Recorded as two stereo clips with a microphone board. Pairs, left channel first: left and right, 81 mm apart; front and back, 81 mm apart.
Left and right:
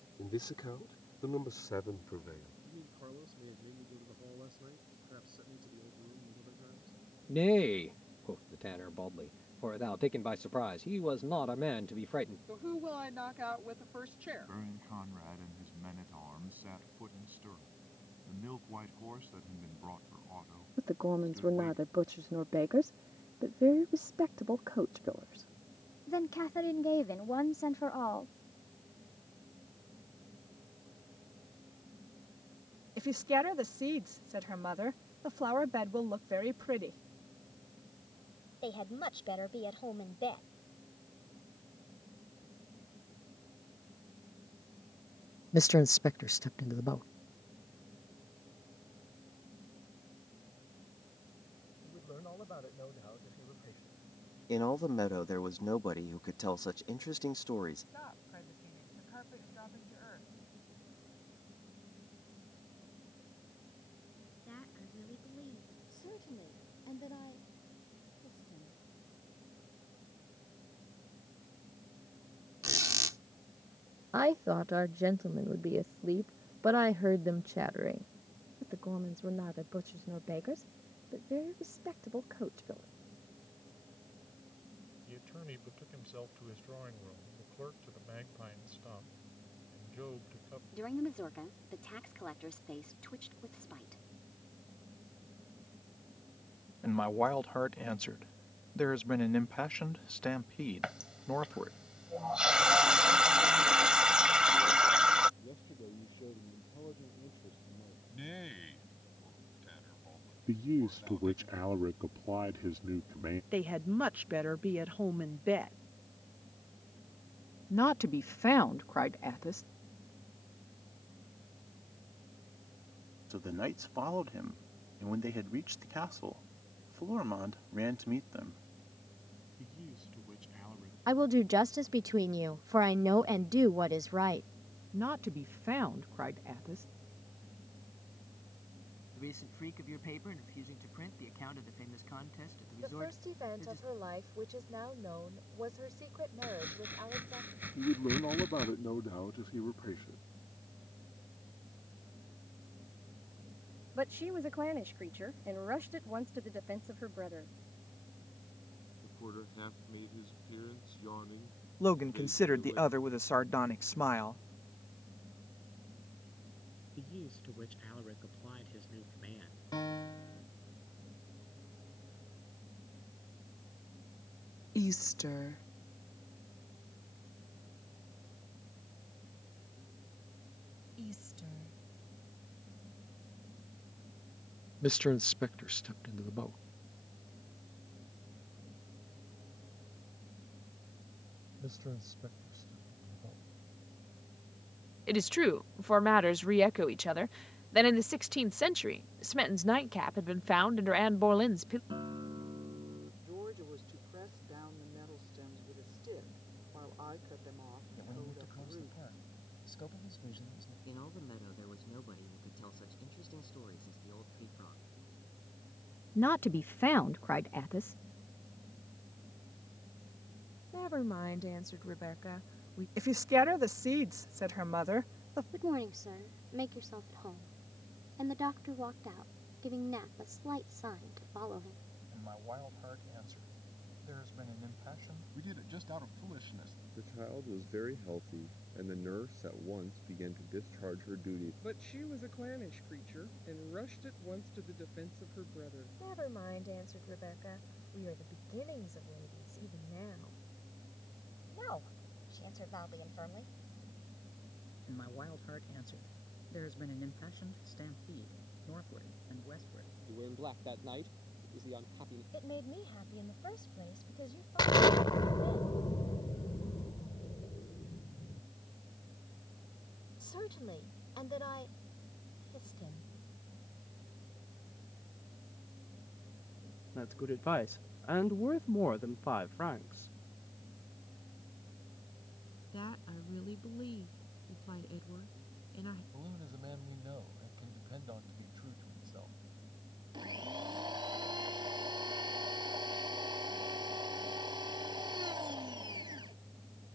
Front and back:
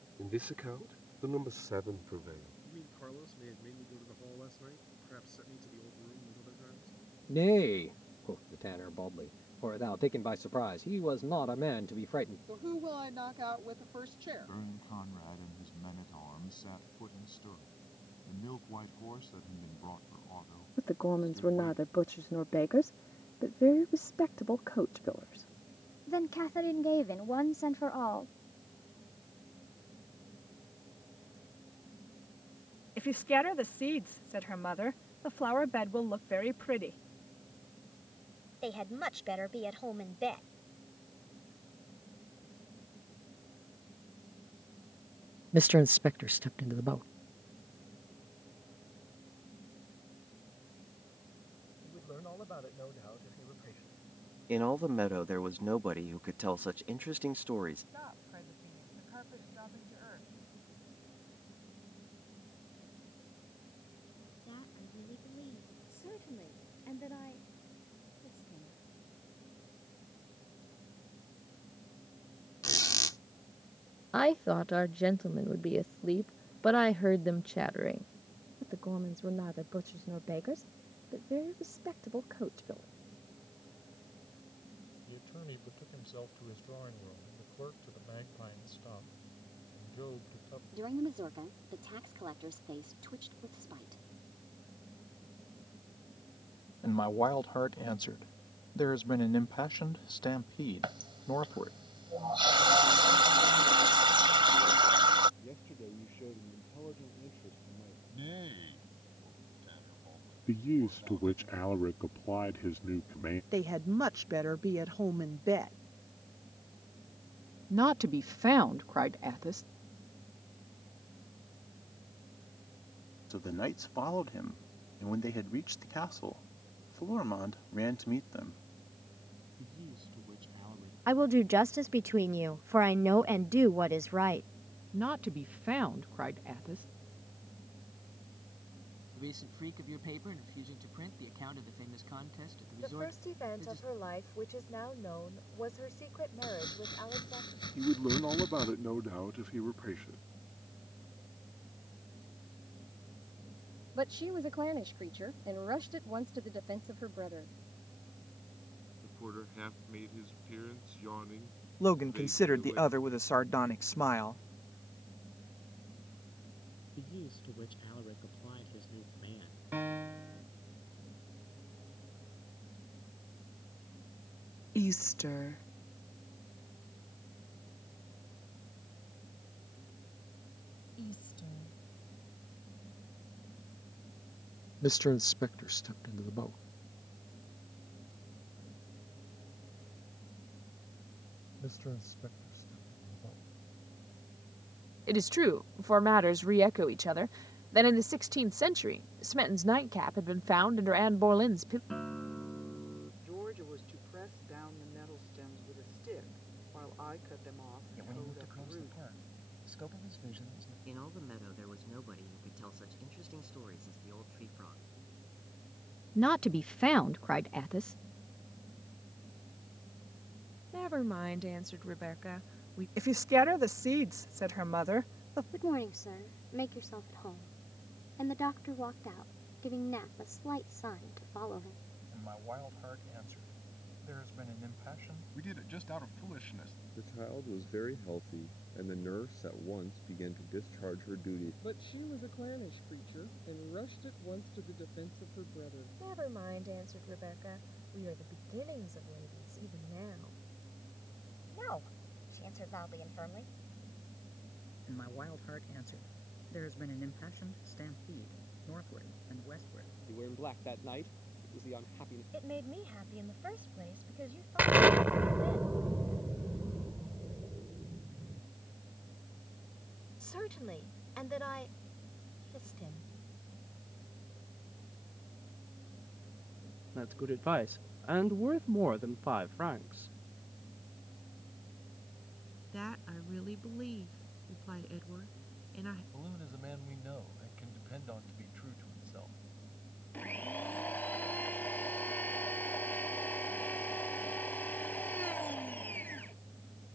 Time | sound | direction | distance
0.2 | a man speaking | 105° left | ?
2.6 | a man speaking | 85° right | ?
7.3 | a man speaking | 20° left | ?
12.5 | a woman speaking | 165° right | ?
14.5 | a man speaking | 25° right | ?
20.8 | a woman speaking | 50° right | ?
26.1 | a woman speaking | 45° left | ?
33.0 | a woman speaking | 65° right | ?
38.6 | a woman speaking | 95° left | ?
45.5 | a man speaking | 120° left | ?
51.8 | a man speaking | 55° left | ?
54.5 | a man speaking | 115° left | ?
57.9 | a woman speaking | 140° left | ?
64.5 | a woman speaking | 20° left | ?
65.9 | a woman speaking | 60° left | ?
72.6 | a squeak | 45° right | ?
74.1 | a woman speaking | 75° right | ?
78.6 | a woman speaking | 135° right | ?
85.1 | a man speaking | 15° right | ?
90.7 | a woman speaking | 165° left | ?
96.8 | a man speaking | 10° left | ?
100.8 | a running tap | 170° right | ?
105.4 | a man speaking | 60° left | ?
108.1 | a man speaking | 175° left | ?
110.5 | a man speaking | 55° right | ?
113.5 | a woman speaking | 155° right | ?
117.7 | a woman speaking | 140° left | ?
123.3 | a man speaking | 40° right | ?
129.6 | a man speaking | 175° right | ?
131.1 | a woman speaking | 125° right | ?
134.9 | a woman speaking | 120° right | ?
139.2 | a man speaking | 145° left | ?
142.8 | a woman speaking | 50° right | ?
146.4 | chopping | 25° right | ?
147.8 | a man speaking | 100° left | ?
153.9 | a woman speaking | 150° right | ?
159.0 | a man speaking | 100° left | ?
161.8 | a man speaking | 45° left | ?
167.0 | a man speaking | 10° left | ?
169.7 | a piano | 115° left | ?
174.8 | a woman speaking | 50° left | ?
181.0 | a woman speaking | 5° right | ?
184.8 | a man speaking | 15° left | ?
191.6 | a man speaking | 50° right | ?
195.1 | a woman speaking | 175° right | ?
201.9 | a guitar | 85° right | ?
203.2 | a woman speaking | 110° right | ?
208.0 | a man speaking | 105° left | ?
210.8 | a man speaking | 100° left | ?
216.2 | a woman speaking | 65° left | ?
220.7 | a woman speaking | 95° left | ?
223.0 | a woman speaking | 135° right | ?
225.5 | a woman speaking | 50° right | ?
232.1 | a man speaking | 120° right | ?
235.3 | a man speaking | 75° right | ?
236.9 | a man speaking | 45° right | ?
241.6 | a woman speaking | 10° left | ?
246.0 | a woman speaking | 135° left | ?
251.5 | a woman speaking | 55° left | ?
254.9 | a man speaking | 55° left | ?
260.1 | a man speaking | 60° right | ?
262.3 | a woman speaking | 110° left | ?
264.6 | an explosion | 110° left | ?
270.2 | a woman speaking | 80° left | ?
276.9 | a woman speaking | 125° left | ?
282.7 | a woman speaking | 90° left | ?
286.1 | a man speaking | 105° right | ?
290.1 | a blender | 70° right | ?